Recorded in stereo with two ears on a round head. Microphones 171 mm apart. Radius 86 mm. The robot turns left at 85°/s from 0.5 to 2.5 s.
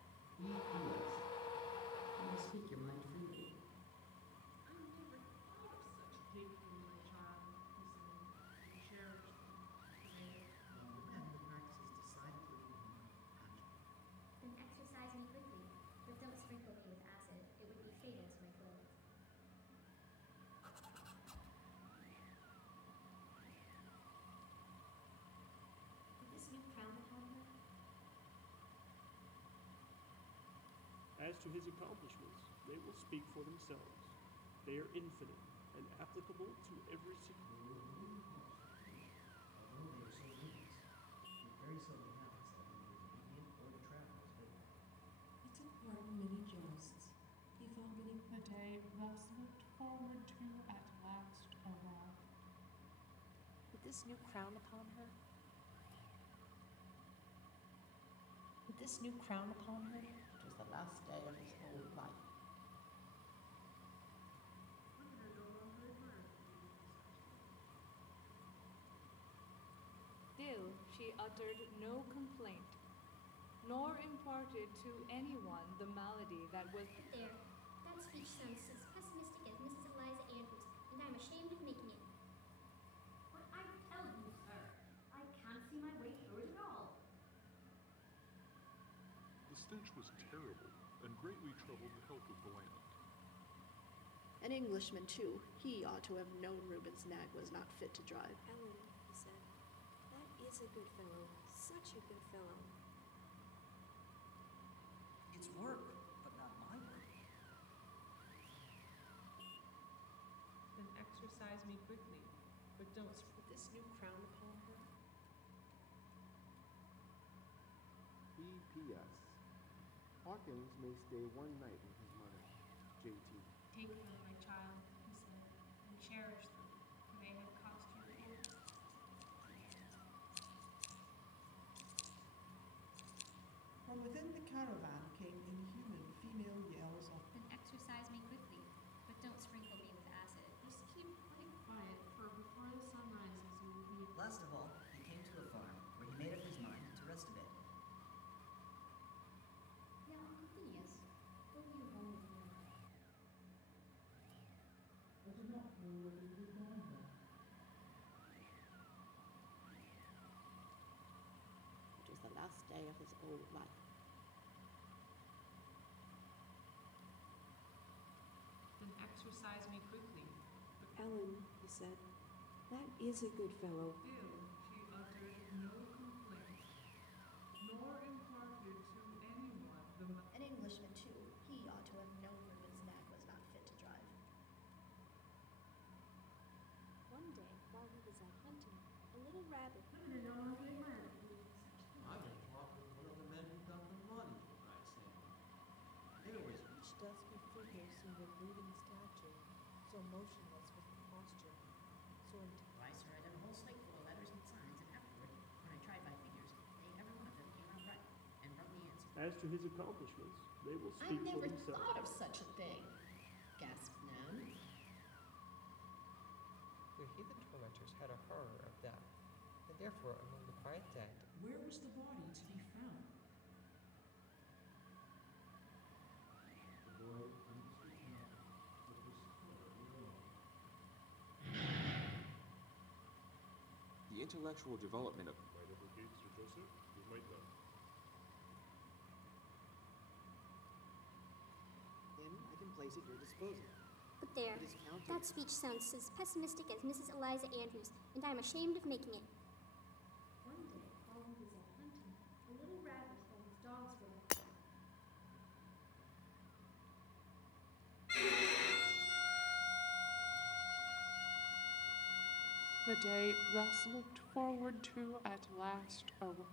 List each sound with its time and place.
0.4 s a man speaking: 140° left, 4.5 m; by 1.2 s 85° left, 4.5 m
2.2 s a man speaking: 75° left (ahead or behind), 7.5 m
4.7 s a woman speaking: 60° right (ahead or behind), 9 m
6.3 s a woman speaking: 80° right, 6 m
10.7 s a man speaking: 75° right (ahead or behind), 7 m
14.4 s a woman speaking: 10° right (ahead or behind), 7.5 m
20.6 s a zipper: 5° right (ahead or behind), 2.5 m
26.2 s a woman speaking: 35° left (ahead or behind), 6 m
31.2 s a man speaking: 30° right (ahead or behind), 1.0 m
37.4 s a man speaking: 30° right (ahead or behind), 5.5 m
39.5 s a man speaking: 55° right (ahead or behind), 3.5 m
45.4 s a woman speaking: 40° left (ahead or behind), 6 m
48.3 s a woman speaking: 40° right (ahead or behind), 3.5 m
53.7 s a woman speaking: 15° left (ahead or behind), 0.8 m
58.7 s a woman speaking: 35° left (ahead or behind), 3 m
60.3 s a woman speaking: 25° left (ahead or behind), 3.5 m
65.0 s a woman speaking: 85° left, 6 m
70.4 s a woman speaking: 30° left (ahead or behind), 1.6 m
77.0 s a woman speaking: 60° right (ahead or behind), 2 m
83.3 s a woman speaking: 10° left (ahead or behind), 5 m
89.5 s a man speaking: 10° right (ahead or behind), 0.8 m
94.4 s a woman speaking: 45° left (ahead or behind), 1.1 m
98.5 s a woman speaking: 55° left (ahead or behind), 1.4 m
105.3 s a man speaking: 55° left (ahead or behind), 4 m
110.8 s a woman speaking: 60° left (ahead or behind), 2.5 m
113.4 s a woman speaking: 45° right (ahead or behind), 1.9 m
118.4 s a man speaking: 15° left (ahead or behind), 1.0 m
123.7 s a woman speaking: 50° left (ahead or behind), 4.5 m
128.4 s scissors: 40° left (ahead or behind), 3.5 m
133.9 s a woman speaking: 45° right (ahead or behind), 3 m
137.3 s a woman speaking: 50° left (ahead or behind), 4 m
140.6 s a woman speaking: 75° right (ahead or behind), 4.5 m
144.2 s a man speaking: 55° left (ahead or behind), 4 m
150.1 s a woman speaking: 30° left (ahead or behind), 10 m
155.2 s a woman speaking: 25° right (ahead or behind), 6.5 m
162.0 s a woman speaking: 35° right (ahead or behind), 1.0 m
168.8 s a woman speaking: 75° left (ahead or behind), 4.5 m
171.0 s a woman speaking: 35° left (ahead or behind), 1.2 m
174.0 s a woman speaking: 65° right (ahead or behind), 5.5 m
180.3 s a woman speaking: 45° left (ahead or behind), 3.5 m
187.1 s a woman speaking: 30° right (ahead or behind), 1.2 m
189.9 s a woman speaking: 75° right (ahead or behind), 4 m
192.0 s a man speaking: 20° left (ahead or behind), 5 m
196.7 s a woman speaking: 20° left (ahead or behind), 1.8 m
202.7 s a man speaking: 50° left (ahead or behind), 4 m
209.2 s a man speaking: 25° right (ahead or behind), 1.0 m
211.0 s a woman speaking: 45° right (ahead or behind), 3 m
217.0 s a man speaking: 40° left (ahead or behind), 1.7 m
221.3 s a woman speaking: 60° right (ahead or behind), 4.5 m
226.8 s a man speaking: 80° right, 4 m
231.4 s a door slam: 45° right (ahead or behind), 6 m
234.1 s a man speaking: 20° right (ahead or behind), 0.7 m
235.4 s a man speaking: 50° right (ahead or behind), 1.8 m
242.2 s a man speaking: 20° right (ahead or behind), 1.5 m
244.2 s a woman speaking: 15° right (ahead or behind), 1.2 m
250.4 s a woman speaking: 5° right (ahead or behind), 7 m
254.3 s breaking glass: 55° left (ahead or behind), 0.7 m
258.1 s a violin: 65° left (ahead or behind), 4 m
262.9 s a woman speaking: centre (ahead or behind), 0.9 m